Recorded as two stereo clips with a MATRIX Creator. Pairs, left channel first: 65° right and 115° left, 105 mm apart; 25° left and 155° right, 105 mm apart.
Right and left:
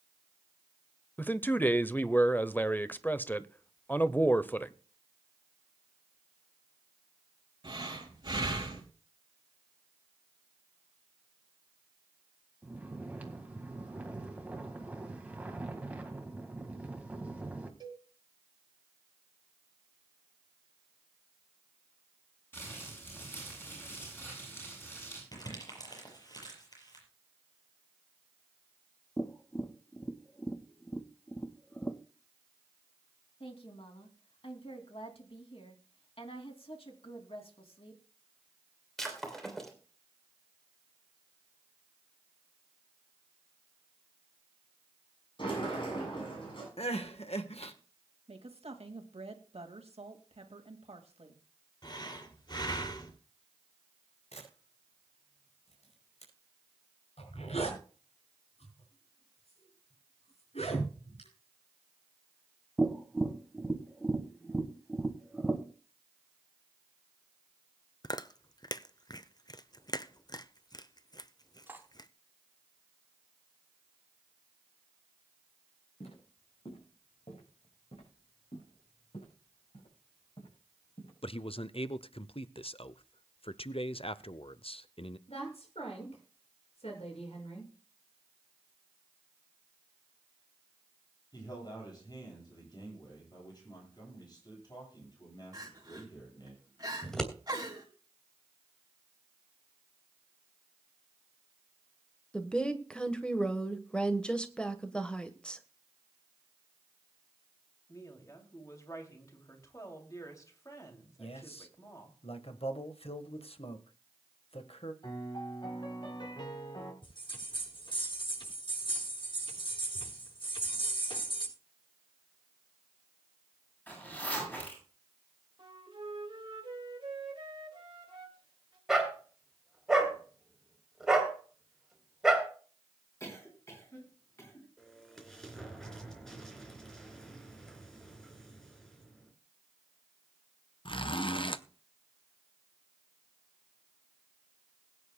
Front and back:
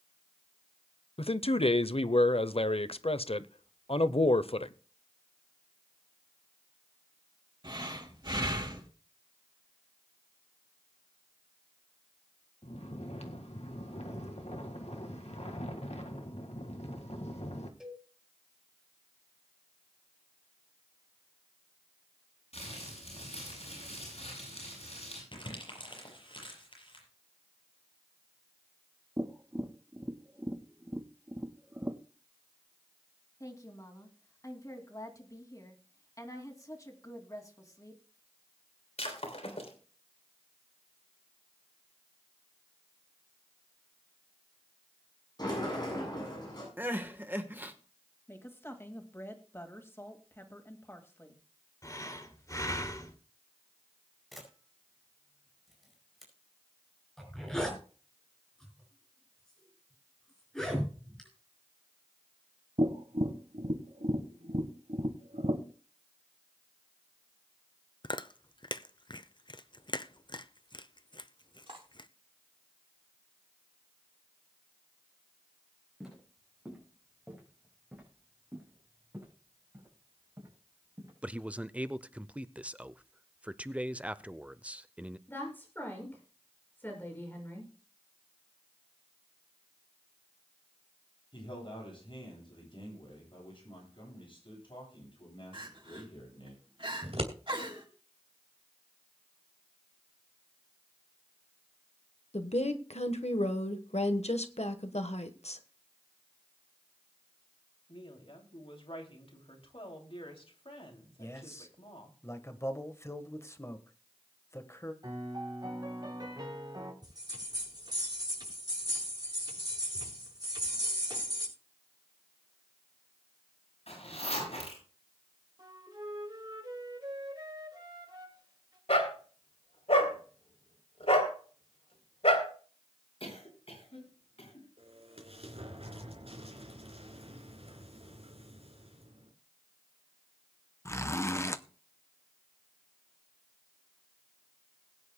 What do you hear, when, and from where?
1.2 s a man speaking: 5° left, 0.7 m
7.6 s breathing: 155° left, 4 m
12.6 s snoring: 35° left, 1.7 m
17.8 s a cowbell: 120° left, 1.8 m
22.5 s crumpling: 5° left, 8.5 m
25.3 s crumpling: 15° right, 5.5 m
29.2 s tapping: 110° right, 0.8 m
33.4 s a woman speaking: 35° right, 2.5 m
39.0 s breaking glass: 20° left, 3.5 m
45.4 s a sliding door: 30° right, 7.5 m
46.8 s crying: 85° right, 1.3 m
48.3 s a woman speaking: 90° left, 2 m
51.8 s breathing: 30° right, 2 m
54.3 s a camera shutter: 65° right, 5 m
57.2 s a zipper: 60° right, 5.5 m
62.8 s tapping: 160° right, 1.4 m
68.0 s chewing: 20° right, 0.6 m
71.7 s cutlery clinking: straight behind, 1.8 m
76.0 s footsteps: 70° right, 6 m; by 81.1 s 100° right, 6.5 m
81.2 s a man speaking: 80° right, 0.5 m
85.3 s a woman speaking: 50° right, 6 m
91.3 s a man speaking: 15° right, 8.5 m
95.5 s crying: 165° left, 4 m
97.0 s scissors: 150° right, 2.5 m
102.3 s a woman speaking: 15° left, 1.2 m
107.9 s a woman speaking: 10° right, 2.5 m
111.2 s a man speaking: 40° right, 1.3 m
115.0 s a piano: 110° right, 3.5 m
117.0 s a bell: 105° right, 7 m
123.9 s a zipper: 5° left, 8 m
125.6 s a flute: 150° left, 2 m
128.9 s a dog barking: 30° left, 3 m
133.2 s a cough: straight ahead, 8 m
134.8 s an explosion: 150° right, 3.5 m
140.8 s a zipper: 40° right, 0.7 m